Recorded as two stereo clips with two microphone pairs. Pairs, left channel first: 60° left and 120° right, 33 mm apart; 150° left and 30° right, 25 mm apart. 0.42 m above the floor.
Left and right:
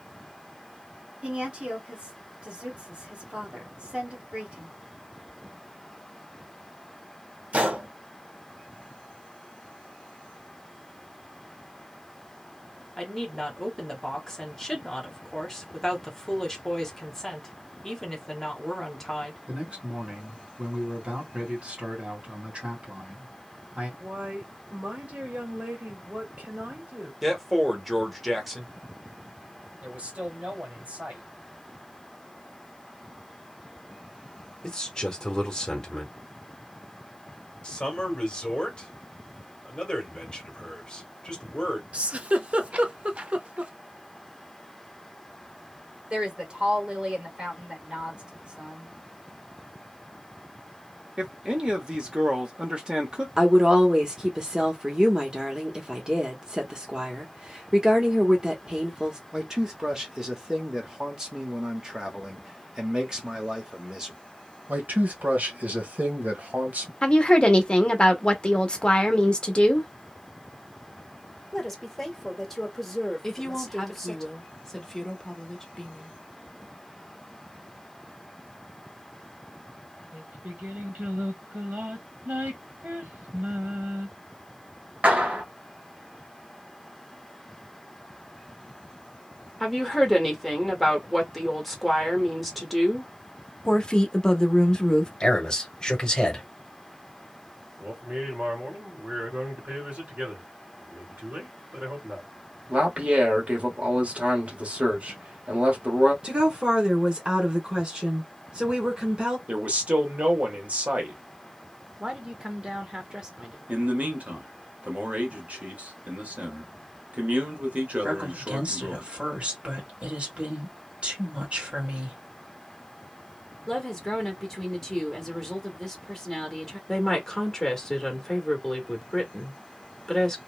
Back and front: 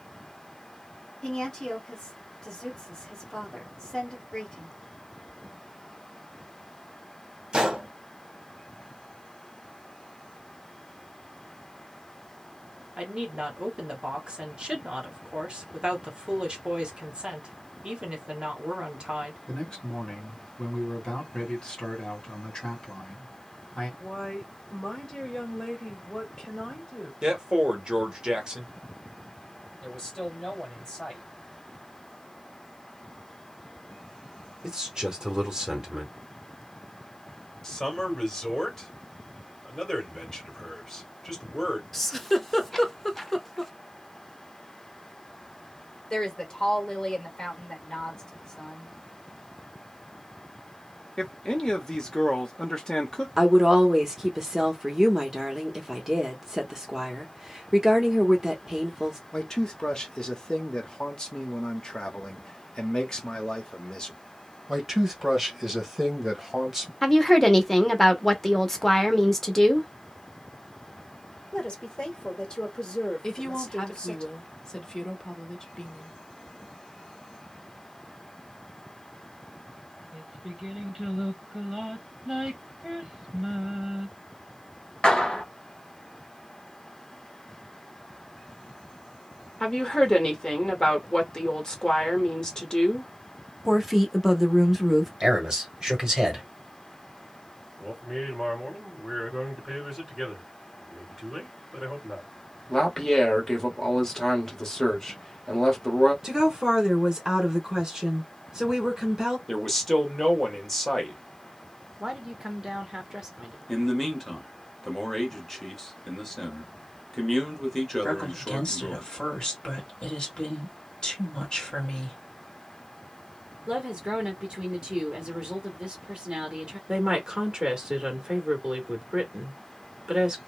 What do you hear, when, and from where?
1.2 s a woman speaking: 140° right, 1.6 m
7.5 s a gunshot: 80° right, 0.9 m
13.0 s a woman speaking: 20° right, 1.1 m
19.5 s a man speaking: 165° right, 1.8 m
24.0 s a woman speaking: 145° right, 1.8 m
27.2 s a man speaking: 35° right, 1.0 m
29.8 s a man speaking: 150° right, 2 m
34.6 s a man speaking: straight ahead, 1.2 m
37.6 s a man speaking: 90° left, 1.5 m
41.9 s a giggle: 130° right, 0.5 m
46.1 s a woman speaking: 165° right, 1.5 m
51.2 s a man speaking: 160° right, 0.9 m
53.4 s a woman speaking: 90° right, 0.8 m
59.3 s a man speaking: 170° right, 0.9 m
64.7 s a man speaking: 105° right, 1.4 m
67.0 s a woman speaking: 75° left, 0.8 m
71.5 s a woman speaking: 130° left, 1.0 m
73.2 s a woman speaking: 120° left, 0.9 m
80.1 s singing: 105° right, 1.2 m
85.0 s a clap: 165° right, 1.9 m
89.6 s a woman speaking: 140° left, 1.2 m
93.7 s a woman speaking: 35° left, 0.8 m
95.2 s a man speaking: 5° left, 1.4 m
97.8 s a man speaking: 110° right, 2.0 m
102.7 s a man speaking: 145° right, 1.2 m
106.2 s a woman speaking: 75° right, 1.4 m
109.5 s a man speaking: 130° right, 1.0 m
112.0 s a man speaking: 70° right, 0.9 m
113.7 s a man speaking: 130° right, 1.1 m
118.0 s a woman speaking: 160° right, 1.8 m
123.7 s a woman speaking: 10° right, 0.9 m
126.9 s a woman speaking: straight ahead, 1.1 m